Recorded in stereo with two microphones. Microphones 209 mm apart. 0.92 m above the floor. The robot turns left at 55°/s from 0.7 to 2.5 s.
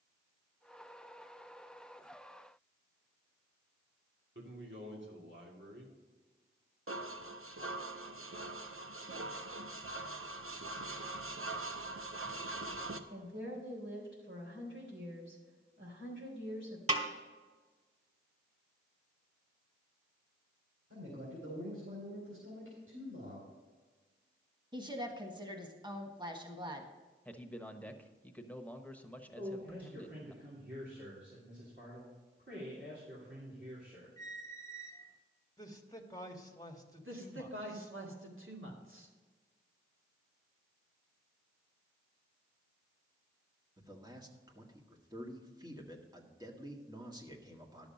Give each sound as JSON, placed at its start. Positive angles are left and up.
{"t": 4.3, "sound": "a man speaking", "side_deg": -60, "distance_m": 2.5}
{"t": 6.9, "sound": "dishes clattering", "side_deg": -80, "distance_m": 0.7}
{"t": 13.1, "sound": "a woman speaking", "side_deg": -65, "distance_m": 4.0}
{"t": 16.9, "sound": "a snare drum", "side_deg": -35, "distance_m": 1.5}
{"t": 20.9, "sound": "a man speaking", "side_deg": -75, "distance_m": 4.0}
{"t": 24.7, "sound": "a woman speaking", "side_deg": -20, "distance_m": 1.4}
{"t": 27.2, "sound": "a man speaking", "side_deg": 5, "distance_m": 1.0}
{"t": 29.3, "sound": "a man speaking", "side_deg": -55, "distance_m": 3.0}
{"t": 34.2, "sound": "a squeak", "side_deg": 15, "distance_m": 0.6}
{"t": 35.6, "sound": "a man speaking", "side_deg": 15, "distance_m": 1.4}
{"t": 37.0, "sound": "a man speaking", "side_deg": -70, "distance_m": 2.5}
{"t": 43.8, "sound": "a man speaking", "side_deg": -20, "distance_m": 1.7}